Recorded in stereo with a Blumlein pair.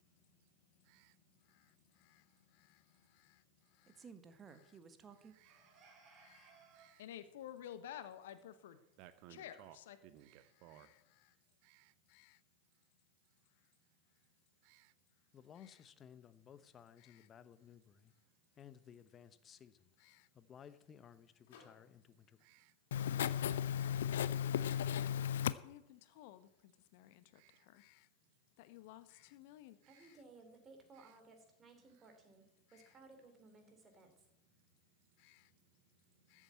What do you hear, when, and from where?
3.9 s a woman speaking: 20° right, 1.4 m
5.4 s a bird: 35° right, 3.5 m
7.0 s a woman speaking: 55° left, 1.1 m
9.0 s a man speaking: 40° right, 0.8 m
15.3 s a man speaking: 25° left, 1.0 m
21.5 s a microwave: 50° left, 3 m
22.9 s writing: 60° left, 0.5 m
25.6 s a woman speaking: 50° left, 1.1 m
29.9 s a woman speaking: 25° right, 3 m